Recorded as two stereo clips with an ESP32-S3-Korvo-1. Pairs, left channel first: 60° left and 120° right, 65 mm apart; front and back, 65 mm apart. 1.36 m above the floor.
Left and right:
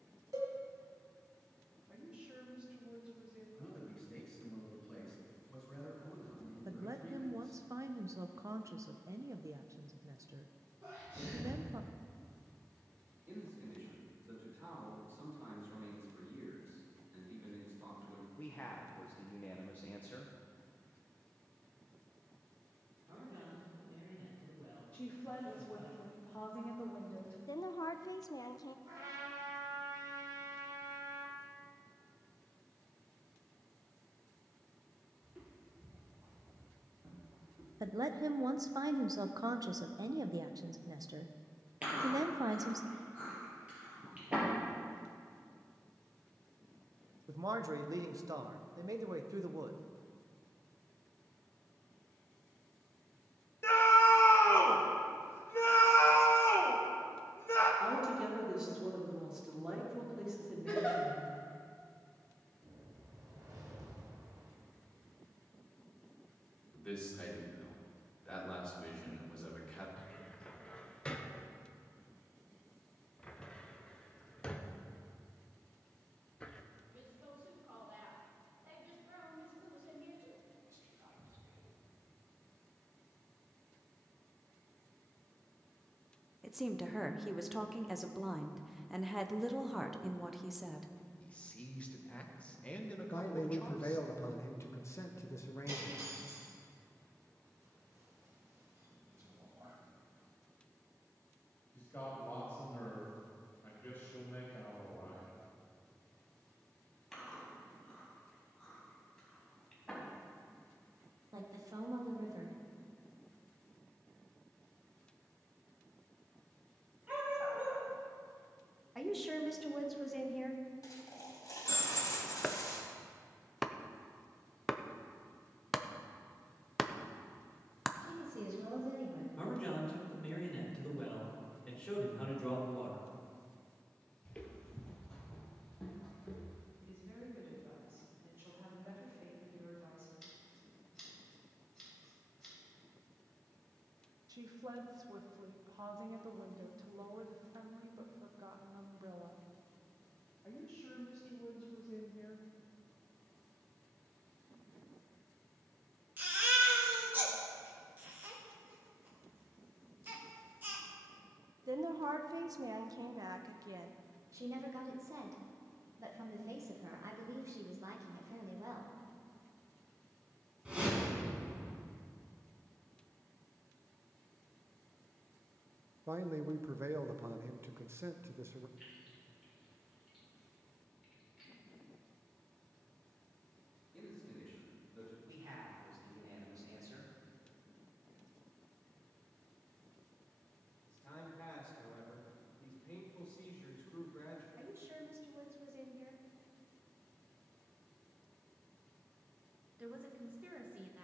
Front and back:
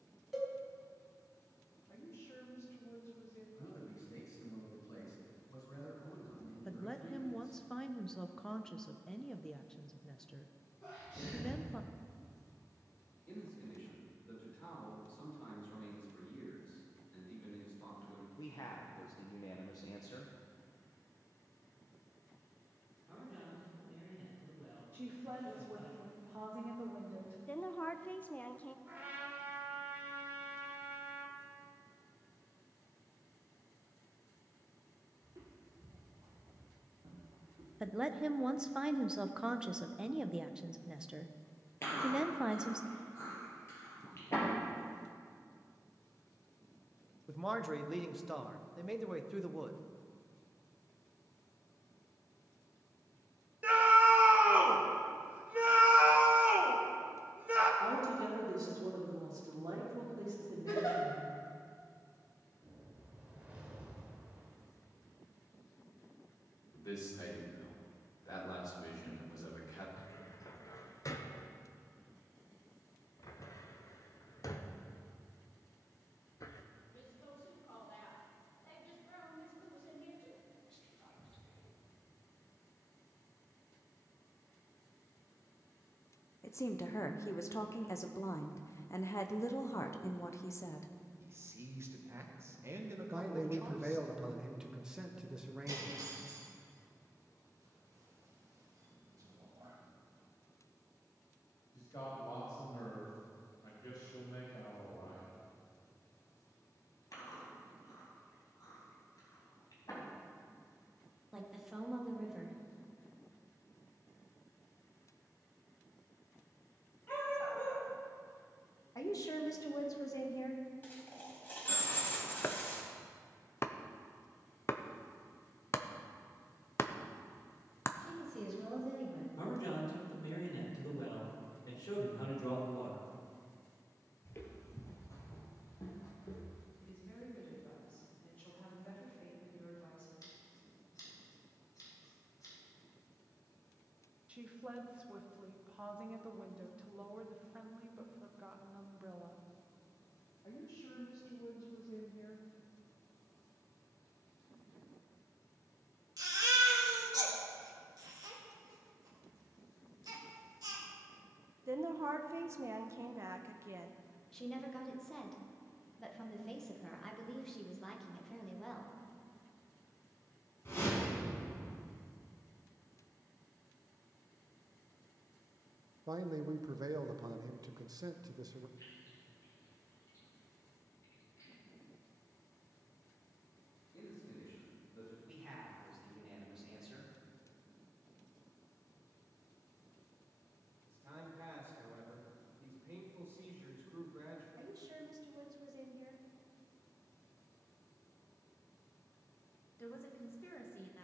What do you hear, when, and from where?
0.3 s a cowbell: 90° right, 2 m
1.9 s a woman speaking: 45° right, 3 m
3.5 s a man speaking: 20° right, 5 m
6.7 s a woman speaking: 85° right, 0.5 m
10.8 s a sneeze: 65° right, 5 m
13.3 s a man speaking: 65° right, 4.5 m
18.4 s a man speaking: straight ahead, 0.8 m
23.1 s a man speaking: 100° right, 5 m
24.9 s a woman speaking: 125° left, 1.5 m
27.5 s a woman speaking: 60° left, 0.5 m
28.9 s a trumpet: 120° right, 2.5 m
35.2 s footsteps: 170° left, 2 m; by 37.7 s 170° right, 4 m
37.8 s a woman speaking: 105° right, 0.6 m
41.8 s chewing: 50° right, 5 m
47.3 s a man speaking: 95° right, 0.7 m
53.6 s a scream: 115° left, 1.8 m
57.8 s a woman speaking: 170° left, 2.5 m
60.7 s a giggle: 15° right, 4 m
62.6 s a whoosh: 115° right, 2 m
66.7 s a man speaking: 20° right, 4 m
70.0 s a cupboard door: 10° right, 0.7 m
76.9 s a woman speaking: 60° right, 4.5 m
80.7 s whispering: 80° right, 4.5 m
86.4 s a woman speaking: 35° right, 0.8 m
91.2 s a man speaking: 130° left, 1.2 m
93.1 s a man speaking: 100° left, 1.0 m
95.7 s cutlery clinking: 160° right, 3 m
101.7 s a man speaking: 5° left, 3 m
107.1 s chewing: 25° right, 4 m
111.3 s a woman speaking: 100° right, 1.6 m
117.1 s a dog barking: 55° right, 3 m
119.0 s a woman speaking: 30° right, 1.2 m
120.8 s a dropped coin: 60° left, 2.5 m
122.4 s chopping: 30° right, 0.5 m
128.0 s a woman speaking: 85° right, 2 m
129.4 s a man speaking: 15° right, 4 m
134.2 s footsteps: straight ahead, 1.7 m; by 136.7 s 25° right, 3.5 m
136.8 s a woman speaking: 70° right, 3 m
140.2 s scissors: 30° right, 4.5 m
144.3 s a woman speaking: 110° right, 1.1 m
150.4 s a woman speaking: 15° right, 1.2 m
156.2 s a baby crying: straight behind, 1.7 m
161.7 s a woman speaking: 135° right, 0.7 m
164.3 s a woman speaking: 85° right, 1.4 m
170.7 s a whoosh: 50° right, 3 m
176.1 s a man speaking: 170° right, 0.6 m
178.8 s keys jangling: 35° right, 3.5 m
183.9 s a man speaking: 20° right, 3 m
185.2 s a man speaking: 100° right, 4.5 m
190.8 s a man speaking: 130° left, 2 m
194.6 s a woman speaking: 170° right, 1.4 m
199.8 s a woman speaking: 55° right, 1.4 m